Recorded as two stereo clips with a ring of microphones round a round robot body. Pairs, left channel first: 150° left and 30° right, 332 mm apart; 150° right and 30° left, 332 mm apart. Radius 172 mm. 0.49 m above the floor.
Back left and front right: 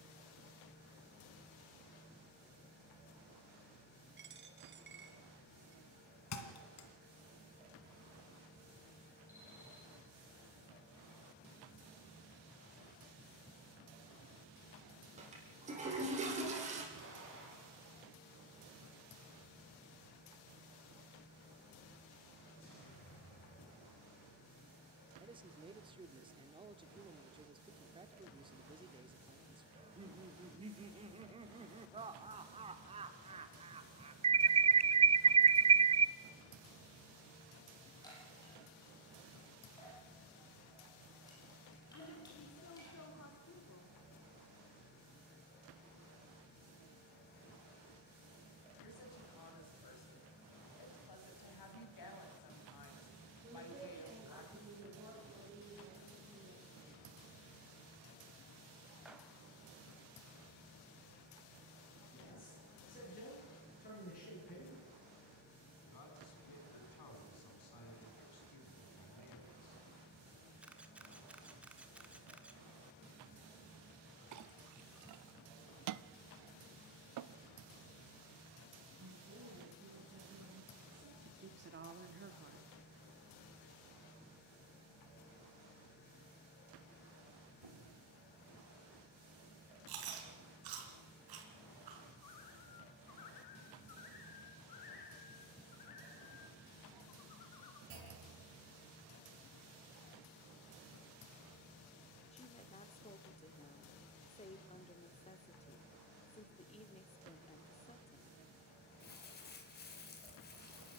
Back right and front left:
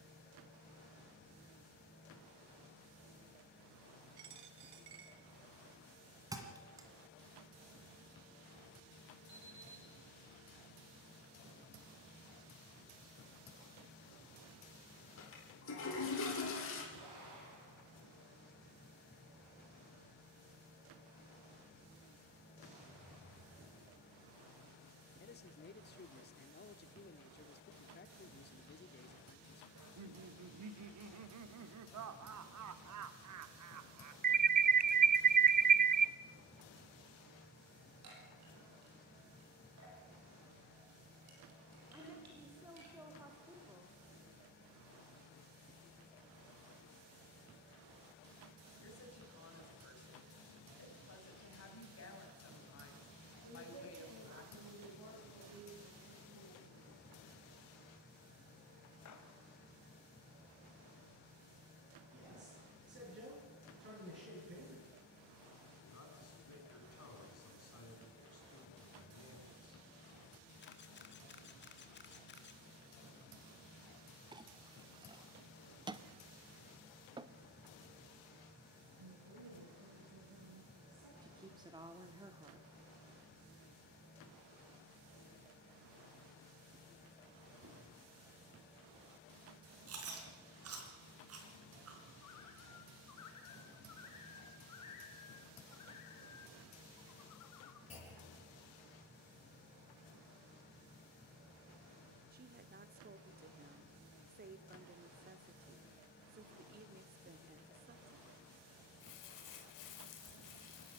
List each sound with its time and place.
4.2 s a dropped coin: 30° left, 1.7 m
6.3 s a thud: 110° left, 2 m
9.3 s an alarm clock: 70° left, 9.5 m
15.2 s a toilet flushing: 100° right, 4 m
16.9 s an explosion: 25° left, 5 m
22.6 s an explosion: 100° left, 9 m
25.2 s a man speaking: 100° right, 1.1 m
29.8 s laughter: 40° left, 1.1 m
34.2 s an alarm: 15° left, 0.6 m
38.0 s a chime: 70° left, 6.5 m
41.9 s a woman speaking: 110° left, 1.9 m
48.8 s a woman speaking: 165° left, 4.5 m
53.4 s a woman speaking: 50° left, 9 m
59.0 s a gunshot: 120° right, 2.5 m
62.1 s a man speaking: 85° left, 9.5 m
65.8 s a man speaking: 165° left, 5.5 m
70.6 s a camera shutter: 115° right, 1.4 m
74.3 s a clink: 45° right, 0.6 m
79.0 s a woman speaking: 35° left, 6 m
81.2 s a woman speaking: 35° right, 1.3 m
87.6 s a squeak: 30° right, 3 m
89.9 s chewing: 15° right, 4 m
92.2 s a bird: 175° left, 1.8 m
97.9 s a clunk: 80° right, 6 m
102.3 s a woman speaking: 85° left, 1.1 m
109.0 s crumpling: 155° right, 2.5 m